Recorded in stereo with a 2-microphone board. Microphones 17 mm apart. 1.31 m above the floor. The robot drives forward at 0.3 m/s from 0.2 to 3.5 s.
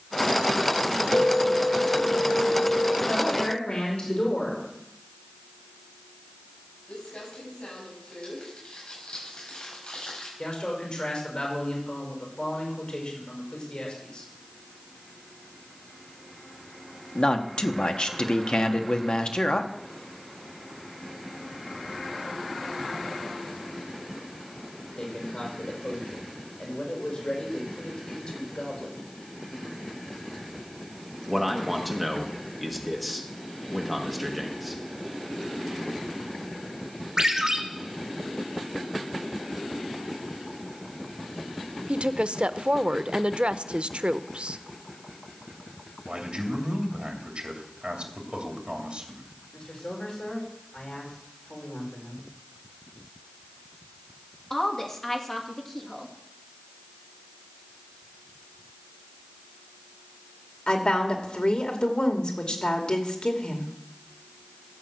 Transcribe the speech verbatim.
Aaron ran to the door. Disgusting sound of food. Jastrow contrasts the Babylonian poem with the following quotation from Ecclesiastes. Not too much, to be candid with master, huh? Taken half of the potion, and when it was ready, they put it into the goblet. What I want to know is this, went on Mister James. He took a step forward and addressed his troops. Why did you remove the handkerchief? Asked the puzzled Garnison. Mister Silver, sir? I asked, holding on to him. All this I saw through the keyhole. I bound up three of the wounds which thou didst give him.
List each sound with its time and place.
1.1 s a phone ringing: 80° left, 1.5 m; by 3.1 s 65° left (ahead or behind), 1.6 m
3.0 s a woman speaking: 65° left (ahead or behind), 5 m
6.9 s crumpling: 85° left, 8.5 m
10.4 s a man speaking: 80° left, 6 m
17.1 s a man speaking: 55° left (ahead or behind), 1.2 m
25.0 s a man speaking: 85° left, 5 m
31.3 s a man speaking: centre (ahead or behind), 1.3 m
37.2 s a ringtone: 30° right (ahead or behind), 2.5 m
41.9 s a woman speaking: 75° right (ahead or behind), 0.6 m
46.0 s a man speaking: 65° right (ahead or behind), 2.5 m
49.5 s a man speaking: 50° left (ahead or behind), 5 m
54.5 s a woman speaking: 30° left (ahead or behind), 2.5 m
60.7 s a woman speaking: 85° left, 2 m